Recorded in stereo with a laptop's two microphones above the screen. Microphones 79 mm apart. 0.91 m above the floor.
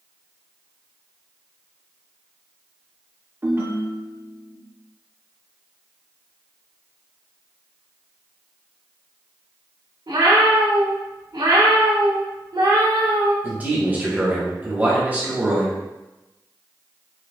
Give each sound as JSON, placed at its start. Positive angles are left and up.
{"t": 3.4, "sound": "a ringtone", "side_deg": -30, "distance_m": 0.7}
{"t": 10.1, "sound": "a cat meowing", "side_deg": -75, "distance_m": 1.2}
{"t": 13.4, "sound": "a man speaking", "side_deg": -20, "distance_m": 1.0}